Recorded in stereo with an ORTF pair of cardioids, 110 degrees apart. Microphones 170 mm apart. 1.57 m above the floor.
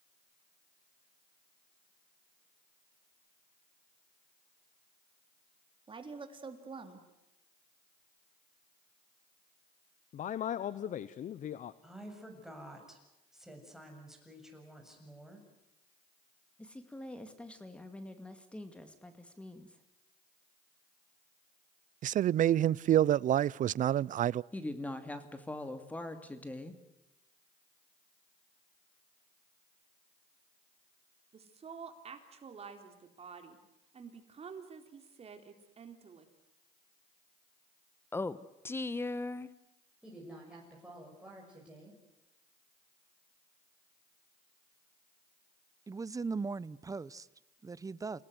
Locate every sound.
5.9 s a woman speaking: 30° right, 4 m
10.1 s a man speaking: 50° left, 0.9 m
11.8 s a woman speaking: straight ahead, 7 m
16.6 s a woman speaking: 5° left, 2.5 m
22.0 s a man speaking: 50° right, 0.5 m
24.5 s a woman speaking: 10° left, 2.5 m
31.3 s a woman speaking: 40° right, 4 m
38.1 s a woman speaking: 15° left, 1.3 m
40.0 s a woman speaking: 5° right, 7 m
45.9 s a woman speaking: 20° right, 0.7 m